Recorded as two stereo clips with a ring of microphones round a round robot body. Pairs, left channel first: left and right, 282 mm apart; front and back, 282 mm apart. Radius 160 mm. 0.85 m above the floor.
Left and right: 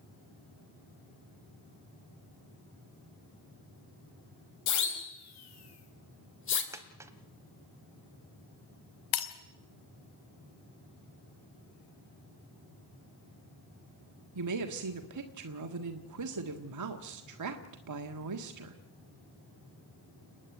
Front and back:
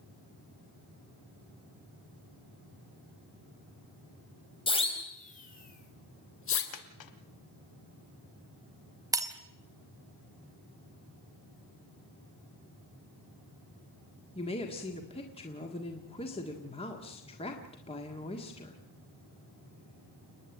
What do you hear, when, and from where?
4.7 s a siren: 70° left, 4 m; by 6.6 s 40° left, 3 m
6.7 s a dropped coin: 10° right, 1.2 m
9.1 s breaking glass: 100° left, 1.9 m
14.3 s a woman speaking: 70° right, 1.6 m